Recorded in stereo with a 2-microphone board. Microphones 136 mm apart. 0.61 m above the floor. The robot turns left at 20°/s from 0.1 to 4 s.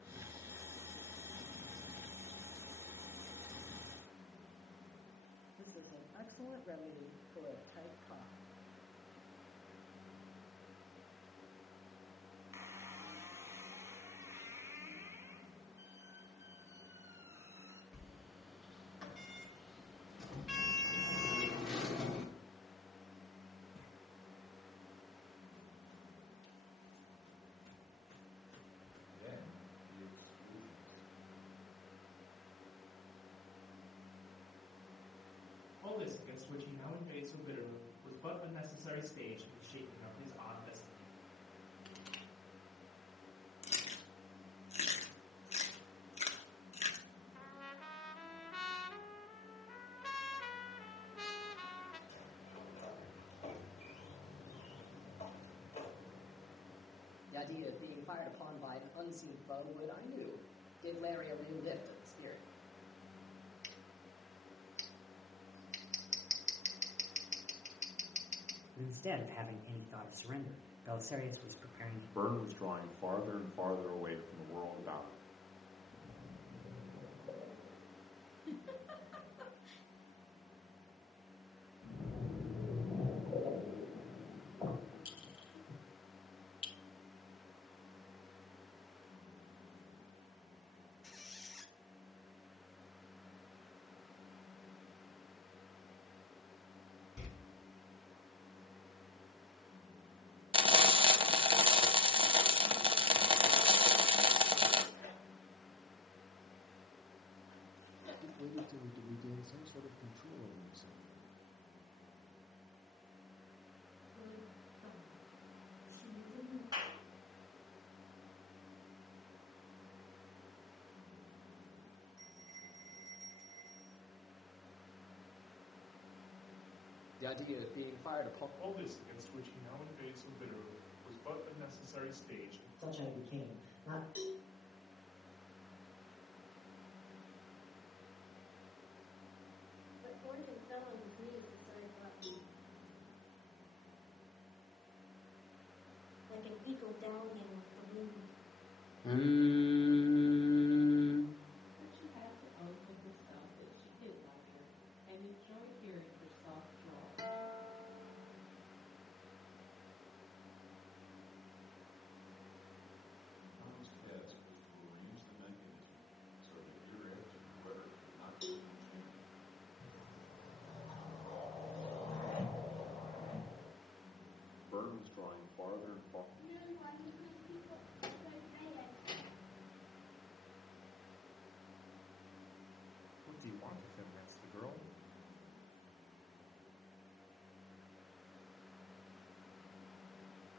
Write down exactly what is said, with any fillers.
This is an excellent remedy for a tight cough. All this against which he now inveighs so bitterly was but a necessary stage in the shaping of his odd destiny. The idea of being fired upon by an unseen foe would, I knew, give Larry a real lift of the spirit. Instead of having any thought of surrender, Belisarius was preparing to... Byrne was drawing farther and farther away from the world about him. To regain some sort of control over himself. The idea of being fired upon... All this against which he now invades so bitterly was but a necessary stage. Such I became, not... But Thornton fell on his knees beside Bucky. Like an eagle dallying with the wind. Mm. But she had to own to herself that she did like her, and enjoyed hearing her soft drawl. Tom's task was to arrange the mechanism so that hereafter the rudder could not go in the channel. Byrne was drawing farther and farther. Really why these nice people so bad. What do you want of him? Asked the girl.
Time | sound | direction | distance
5.6 | a woman speaking | 15° left (ahead or behind) | 0.7 m
12.5 | a squeak | 20° right (ahead or behind) | 0.5 m
17.9 | a sliding door | 5° right (ahead or behind) | 1.7 m
23.8 | footsteps | 5° left (ahead or behind) | 1.8 m
29.1 | a man speaking | 15° right (ahead or behind) | 2.5 m
35.8 | a man speaking | 20° left (ahead or behind) | 4.5 m
41.9 | crushing | 5° right (ahead or behind) | 1.2 m
43.6 | chewing | 50° left (ahead or behind) | 0.9 m
47.4 | a trumpet | centre (ahead or behind) | 0.8 m
52.1 | a sliding door | 55° left (ahead or behind) | 1.2 m
57.3 | a man speaking | 25° left (ahead or behind) | 1.4 m
63.6 | scissors | 65° right (ahead or behind) | 0.9 m
68.8 | a man speaking | 20° right (ahead or behind) | 1.0 m
72.2 | a man speaking | 20° right (ahead or behind) | 0.8 m
75.8 | a splash | 20° right (ahead or behind) | 2 m
78.4 | a giggle | 5° left (ahead or behind) | 1.4 m
81.8 | a splash | centre (ahead or behind) | 3 m
85.0 | a clink | 40° left (ahead or behind) | 0.8 m
91.0 | a squeak | centre (ahead or behind) | 0.7 m
97.2 | a door slam | centre (ahead or behind) | 3.5 m
100.5 | frying | 40° right (ahead or behind) | 0.5 m
104.9 | tearing paper | 20° left (ahead or behind) | 2 m
108.2 | a man speaking | 30° right (ahead or behind) | 0.6 m
114.1 | a woman speaking | 15° right (ahead or behind) | 3 m
116.7 | a clap | 30° right (ahead or behind) | 1.9 m
122.2 | a bell | 20° left (ahead or behind) | 4 m
127.2 | a man speaking | 30° left (ahead or behind) | 0.7 m
128.6 | a man speaking | 5° left (ahead or behind) | 2.5 m
132.8 | a man speaking | 5° right (ahead or behind) | 3 m
134.2 | a cowbell | 10° right (ahead or behind) | 1.7 m
140.0 | a woman speaking | 15° left (ahead or behind) | 3 m
142.2 | a cowbell | 30° left (ahead or behind) | 3 m
146.3 | a woman speaking | 25° left (ahead or behind) | 2 m
149.0 | singing | 35° left (ahead or behind) | 0.7 m
151.8 | a woman speaking | 5° left (ahead or behind) | 3.5 m
157.2 | a guitar | 30° right (ahead or behind) | 0.6 m
163.6 | a man speaking | 35° left (ahead or behind) | 2 m
168.4 | a cowbell | 30° right (ahead or behind) | 1.9 m
169.8 | a whoosh | 40° left (ahead or behind) | 2 m
174.7 | a man speaking | 35° left (ahead or behind) | 1.1 m
176.3 | a child speaking | 35° left (ahead or behind) | 1.1 m
183.3 | a man speaking | 20° left (ahead or behind) | 0.6 m